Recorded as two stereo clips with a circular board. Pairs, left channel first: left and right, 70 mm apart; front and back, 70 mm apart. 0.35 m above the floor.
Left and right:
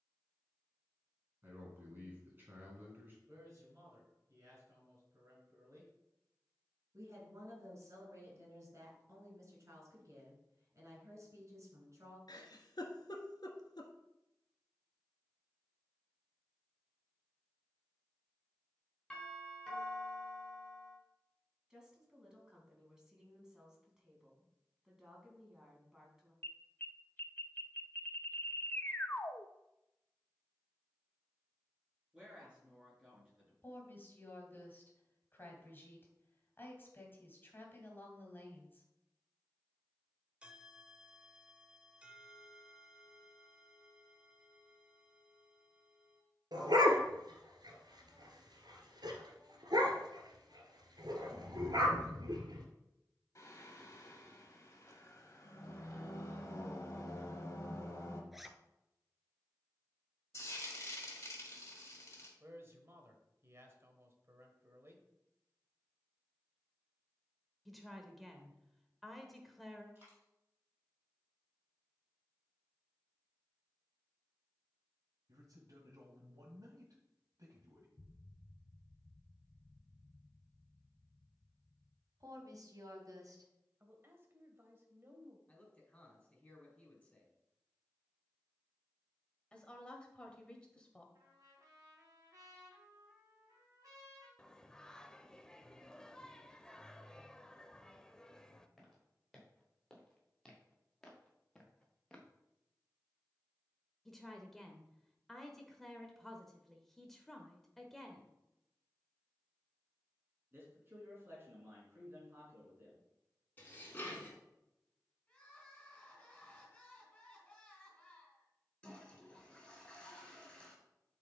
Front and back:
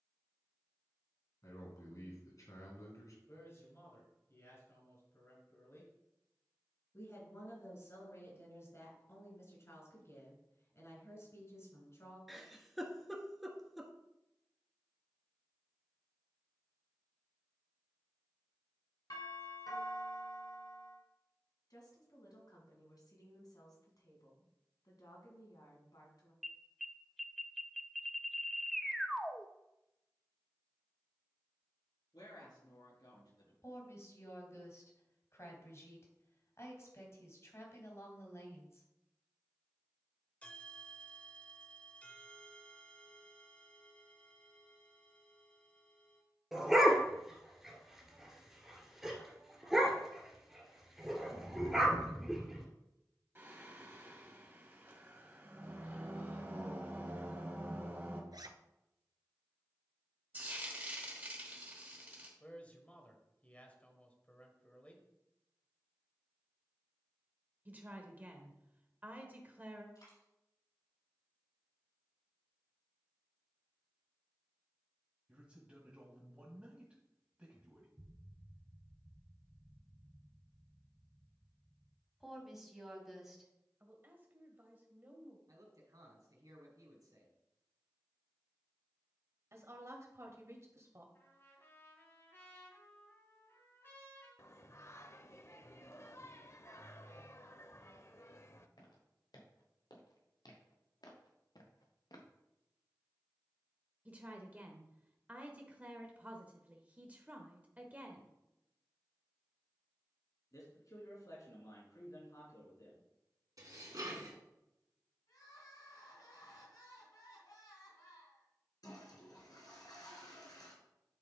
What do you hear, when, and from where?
1.4 s a man speaking: 30° right, 3 m
3.3 s a man speaking: 45° right, 4 m
6.9 s a woman speaking: 45° right, 4 m
12.3 s a giggle: 90° left, 1.4 m
19.1 s a doorbell: 10° left, 3.5 m
21.7 s a woman speaking: 10° right, 3 m
26.4 s an alarm: 85° left, 0.6 m
32.1 s a woman speaking: 10° right, 5 m
33.6 s a woman speaking: 35° left, 2.5 m
40.4 s a bell: 40° right, 1.3 m
46.5 s a dog barking: 95° right, 2.0 m
53.4 s singing: 125° left, 1.6 m
58.3 s a zipper: 175° right, 0.8 m
60.3 s frying: 120° left, 2 m
62.4 s a man speaking: 65° right, 1.5 m
67.7 s a woman speaking: straight behind, 1.3 m
70.0 s a dropped coin: 30° right, 4 m
75.3 s a man speaking: 110° right, 1.7 m
78.0 s an explosion: 105° left, 0.9 m
82.2 s a woman speaking: 95° right, 2.5 m
83.8 s a woman speaking: 130° right, 1.8 m
85.5 s a man speaking: 160° left, 2.5 m
89.5 s a woman speaking: 160° left, 1.7 m
91.2 s a trumpet: 55° right, 3.5 m
94.4 s singing: 15° left, 0.6 m
98.8 s footsteps: straight ahead, 4.5 m; by 102.3 s 10° left, 2 m
104.0 s a woman speaking: 170° left, 0.9 m
110.5 s a man speaking: 35° right, 4 m
113.6 s dishes clattering: 150° left, 2 m
115.3 s crying: 15° left, 3.5 m
118.8 s a toilet flushing: 15° left, 3.5 m